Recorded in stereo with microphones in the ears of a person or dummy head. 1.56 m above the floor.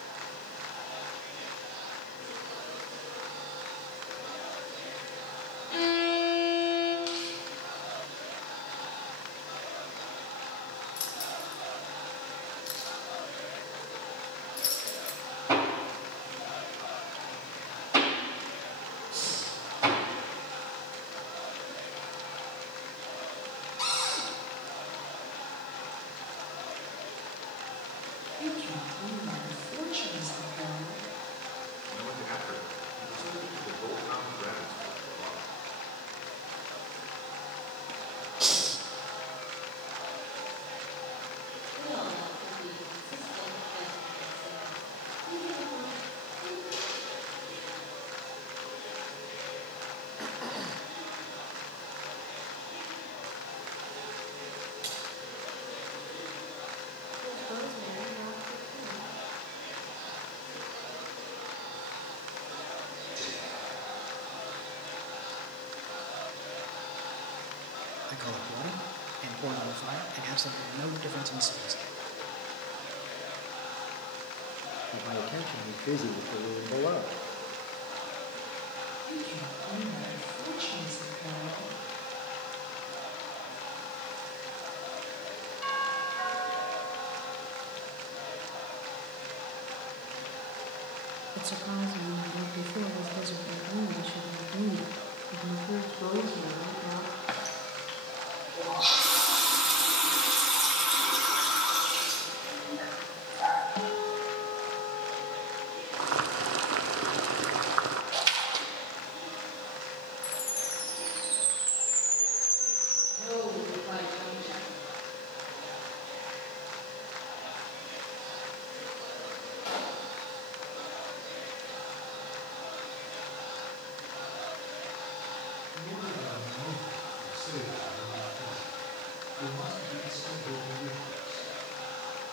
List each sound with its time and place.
5.7 s a violin: 50° left (ahead or behind), 3 m
7.1 s tearing paper: 85° left, 1.8 m
11.0 s keys jangling: 55° left (ahead or behind), 1.0 m
15.5 s hammering: 25° right (ahead or behind), 2.5 m
19.1 s breathing: 55° right (ahead or behind), 3 m
23.8 s a cupboard door: 30° left (ahead or behind), 2.5 m
28.4 s a woman speaking: 10° right (ahead or behind), 3 m
31.9 s a man speaking: 15° left (ahead or behind), 4 m
38.4 s breathing: centre (ahead or behind), 0.8 m
41.8 s a woman speaking: 40° right (ahead or behind), 4 m
46.7 s a dropped coin: 35° left (ahead or behind), 3.5 m
50.2 s throat clearing: 5° right (ahead or behind), 0.7 m
54.8 s a splash: 30° right (ahead or behind), 1.5 m
57.2 s a woman speaking: 45° right (ahead or behind), 1.6 m
63.1 s whispering: 35° right (ahead or behind), 4 m
68.1 s a man speaking: 55° right (ahead or behind), 1.2 m
74.9 s a man speaking: 70° left (ahead or behind), 0.8 m
79.0 s a woman speaking: 10° right (ahead or behind), 5.5 m
85.6 s a doorbell: centre (ahead or behind), 4 m
91.3 s a woman speaking: 60° right (ahead or behind), 0.9 m
95.7 s a woman speaking: 80° left, 1.1 m
97.3 s a running tap: 10° left (ahead or behind), 1.3 m
103.8 s a guitar: 55° left (ahead or behind), 0.8 m
105.9 s boiling: 80° right, 0.6 m
108.1 s a splash: 25° right (ahead or behind), 0.7 m
110.2 s a chime: 30° left (ahead or behind), 0.7 m
113.2 s a woman speaking: 25° right (ahead or behind), 5.5 m
119.6 s a pop: 45° left (ahead or behind), 3 m
125.7 s a man speaking: 5° right (ahead or behind), 4.5 m